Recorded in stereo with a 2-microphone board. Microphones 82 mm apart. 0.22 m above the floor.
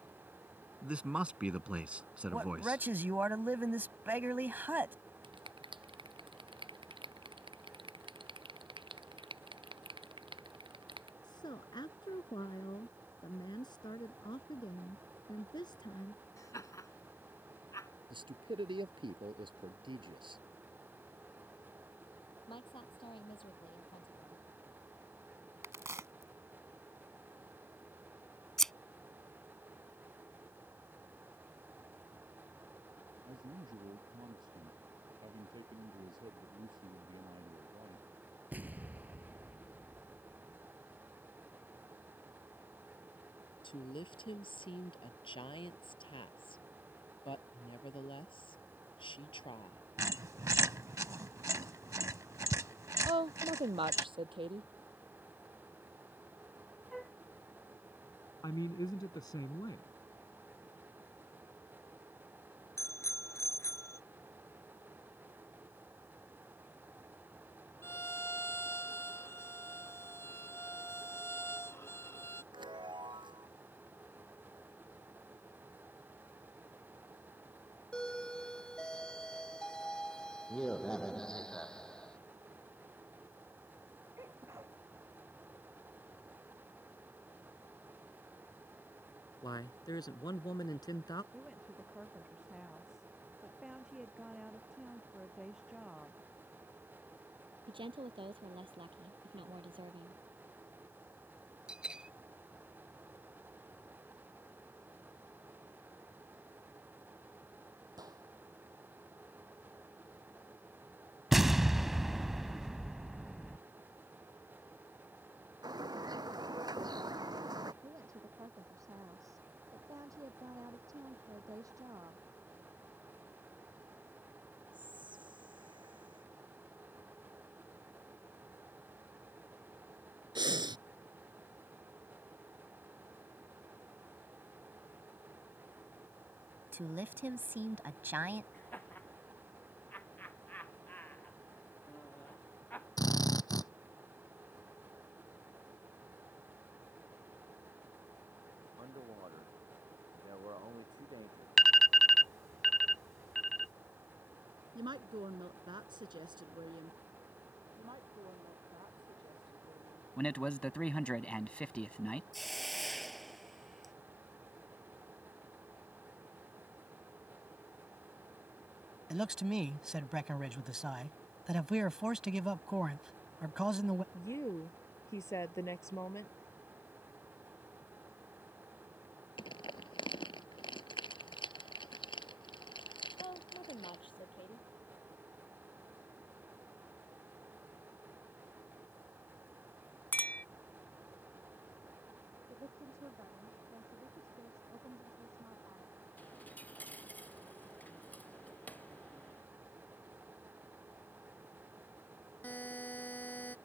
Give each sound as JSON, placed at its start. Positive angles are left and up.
{"t": 0.8, "sound": "a man speaking", "side_deg": -15}
{"t": 2.3, "sound": "a man speaking", "side_deg": -20}
{"t": 5.2, "sound": "a finger snap", "side_deg": -75}
{"t": 11.2, "sound": "a woman speaking", "side_deg": 60}
{"t": 16.4, "sound": "laughter", "side_deg": 40}
{"t": 18.1, "sound": "a man speaking", "side_deg": -70}
{"t": 22.5, "sound": "a woman speaking", "side_deg": 75}
{"t": 25.6, "sound": "a crack", "side_deg": -35}
{"t": 28.6, "sound": "scissors", "side_deg": 5}
{"t": 33.2, "sound": "a man speaking", "side_deg": -60}
{"t": 38.5, "sound": "an explosion", "side_deg": -20}
{"t": 43.6, "sound": "a woman speaking", "side_deg": 75}
{"t": 50.0, "sound": "a squeak", "side_deg": -35}
{"t": 53.0, "sound": "a woman speaking", "side_deg": -80}
{"t": 56.9, "sound": "a flute", "side_deg": 5}
{"t": 58.4, "sound": "a man speaking", "side_deg": 50}
{"t": 62.8, "sound": "a bicycle bell", "side_deg": 35}
{"t": 67.8, "sound": "a violin", "side_deg": 30}
{"t": 72.5, "sound": "a chime", "side_deg": -65}
{"t": 77.9, "sound": "a doorbell", "side_deg": 10}
{"t": 84.2, "sound": "a sneeze", "side_deg": -35}
{"t": 89.4, "sound": "a man speaking", "side_deg": 50}
{"t": 91.3, "sound": "a woman speaking", "side_deg": -5}
{"t": 97.7, "sound": "a woman speaking", "side_deg": -75}
{"t": 101.7, "sound": "a bell", "side_deg": -10}
{"t": 108.0, "sound": "a gunshot", "side_deg": -45}
{"t": 111.3, "sound": "an explosion", "side_deg": -5}
{"t": 115.6, "sound": "a bird", "side_deg": -50}
{"t": 117.8, "sound": "a woman speaking", "side_deg": -40}
{"t": 124.7, "sound": "whispering", "side_deg": -65}
{"t": 130.3, "sound": "breathing", "side_deg": -60}
{"t": 136.7, "sound": "a woman speaking", "side_deg": -25}
{"t": 138.5, "sound": "laughter", "side_deg": 20}
{"t": 143.0, "sound": "a drill", "side_deg": 45}
{"t": 148.8, "sound": "a man speaking", "side_deg": -60}
{"t": 151.6, "sound": "an alarm", "side_deg": 5}
{"t": 154.8, "sound": "a woman speaking", "side_deg": -65}
{"t": 157.8, "sound": "a woman speaking", "side_deg": -65}
{"t": 160.2, "sound": "a man speaking", "side_deg": 15}
{"t": 162.3, "sound": "a hiss", "side_deg": 0}
{"t": 169.1, "sound": "a man speaking", "side_deg": -5}
{"t": 174.1, "sound": "a woman speaking", "side_deg": 35}
{"t": 179.4, "sound": "crushing", "side_deg": 70}
{"t": 183.2, "sound": "a woman speaking", "side_deg": 75}
{"t": 190.1, "sound": "a clink", "side_deg": 20}
{"t": 192.5, "sound": "a woman speaking", "side_deg": -35}
{"t": 196.2, "sound": "a dropped coin", "side_deg": 20}
{"t": 202.4, "sound": "a buzzer", "side_deg": 20}